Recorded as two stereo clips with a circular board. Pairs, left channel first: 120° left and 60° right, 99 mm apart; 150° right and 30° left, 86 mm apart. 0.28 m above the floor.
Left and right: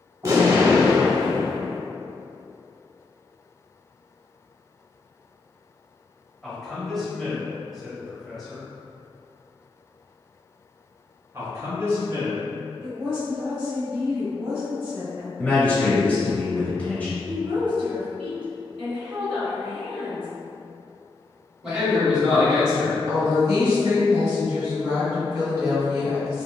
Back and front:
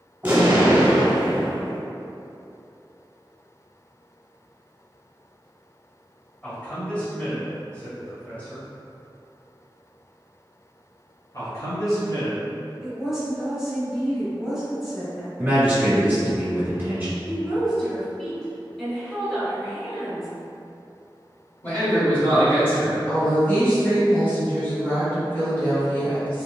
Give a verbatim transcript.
"I'll come this minute," said the professor. "I'll come this minute." "It wasn't us, indeed it wasn't," said Ethel. The magistrate listened to me with attention. He rose to her feet and held out her hands. My anger was not against her. Although these three passengers arrived in Philadelphia at the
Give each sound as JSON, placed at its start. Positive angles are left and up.
{"t": 0.2, "sound": "an explosion", "azimuth_deg": -30, "distance_m": 1.0}
{"t": 6.4, "sound": "a man speaking", "azimuth_deg": -155, "distance_m": 1.2}
{"t": 11.3, "sound": "a man speaking", "azimuth_deg": -115, "distance_m": 1.6}
{"t": 12.8, "sound": "a woman speaking", "azimuth_deg": -55, "distance_m": 1.3}
{"t": 15.4, "sound": "a man speaking", "azimuth_deg": 60, "distance_m": 1.3}
{"t": 17.3, "sound": "a woman speaking", "azimuth_deg": -60, "distance_m": 1.1}
{"t": 21.6, "sound": "a man speaking", "azimuth_deg": -130, "distance_m": 1.6}
{"t": 23.1, "sound": "a woman speaking", "azimuth_deg": -100, "distance_m": 1.3}